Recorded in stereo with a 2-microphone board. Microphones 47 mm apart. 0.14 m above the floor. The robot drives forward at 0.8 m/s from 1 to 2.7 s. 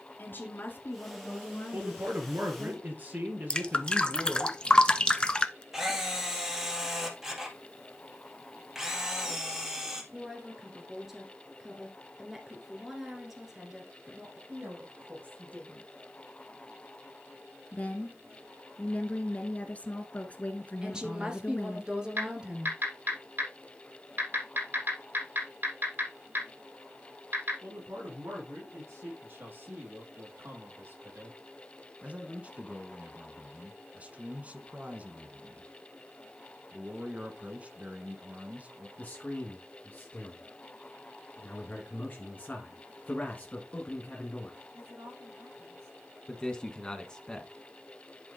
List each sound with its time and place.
0.2 s a woman speaking: 50° left (ahead or behind), 2 m; by 2.7 s 40° left (ahead or behind), 2.5 m
1.7 s a man speaking: 50° right (ahead or behind), 2.5 m; by 4.5 s 40° right (ahead or behind), 2.5 m
3.5 s dripping: 20° left (ahead or behind), 0.7 m
5.7 s a camera shutter: 10° right (ahead or behind), 2.5 m
10.1 s a woman speaking: 5° right (ahead or behind), 1.7 m
14.5 s a woman speaking: 40° right (ahead or behind), 4.5 m
17.7 s a woman speaking: 35° left (ahead or behind), 2.5 m
20.8 s a woman speaking: 15° right (ahead or behind), 2.0 m
22.2 s typing on a keyboard: 50° right (ahead or behind), 6 m
27.6 s a man speaking: 75° right (ahead or behind), 5.5 m
29.2 s a man speaking: 50° right (ahead or behind), 5 m
32.0 s a man speaking: 30° right (ahead or behind), 1.3 m
39.0 s a man speaking: 35° left (ahead or behind), 2.0 m
44.7 s a woman speaking: 75° right (ahead or behind), 7 m
46.3 s a man speaking: 20° left (ahead or behind), 1.4 m